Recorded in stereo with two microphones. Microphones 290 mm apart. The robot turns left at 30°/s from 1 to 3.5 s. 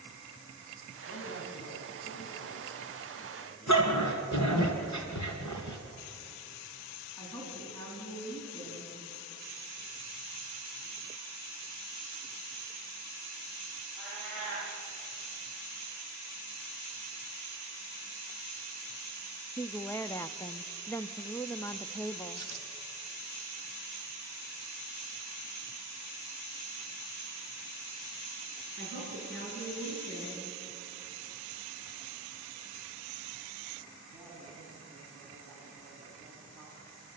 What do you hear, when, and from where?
1.1 s a man speaking: 110° left, 5 m; by 4.7 s 35° left, 5 m
3.7 s a dog barking: 80° left, 3 m
7.2 s a woman speaking: 15° left (ahead or behind), 6.5 m
14.0 s a cat meowing: centre (ahead or behind), 10 m
19.6 s a woman speaking: 10° left (ahead or behind), 0.5 m
22.4 s scissors: 60° left (ahead or behind), 2.5 m
28.8 s a woman speaking: 40° left (ahead or behind), 7.5 m
34.1 s a woman speaking: centre (ahead or behind), 4.5 m